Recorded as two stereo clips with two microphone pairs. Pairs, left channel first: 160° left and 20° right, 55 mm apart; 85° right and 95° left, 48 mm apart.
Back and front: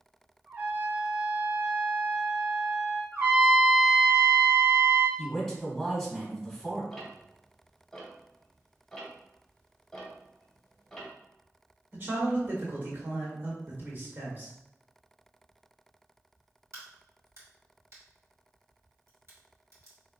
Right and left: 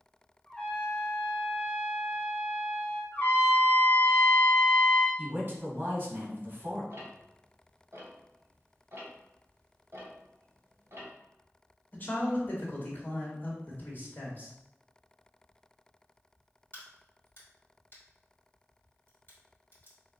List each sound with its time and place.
0.5 s a trumpet: 20° right, 1.2 m
3.1 s a trumpet: 45° right, 2 m
5.2 s a man speaking: 65° left, 2 m
6.9 s ticking: 70° left, 1.5 m
11.9 s a man speaking: 55° right, 2 m
16.7 s a crack: 45° right, 1.9 m